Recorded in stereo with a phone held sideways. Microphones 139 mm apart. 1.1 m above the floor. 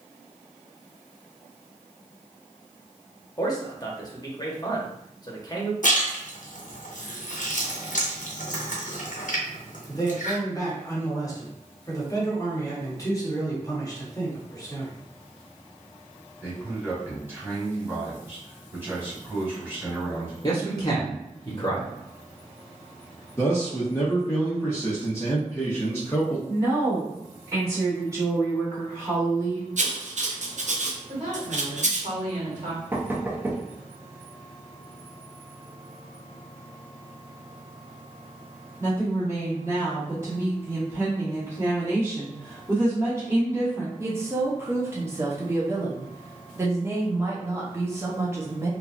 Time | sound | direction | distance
3.4 | a man speaking | 30° left (ahead or behind) | 0.9 m
5.8 | a splash | 70° left (ahead or behind) | 0.7 m
9.9 | a man speaking | 25° left (ahead or behind) | 0.9 m
16.4 | a man speaking | 15° right (ahead or behind) | 1.7 m
20.4 | a man speaking | 30° left (ahead or behind) | 0.9 m
23.4 | a man speaking | 15° left (ahead or behind) | 0.7 m
26.5 | a woman speaking | 20° right (ahead or behind) | 1.6 m
29.8 | writing | 60° right (ahead or behind) | 0.5 m
31.1 | a woman speaking | 60° right (ahead or behind) | 1.6 m
32.9 | knocking | 15° right (ahead or behind) | 0.6 m
38.8 | a woman speaking | 20° right (ahead or behind) | 1.3 m
44.0 | a woman speaking | 20° right (ahead or behind) | 0.6 m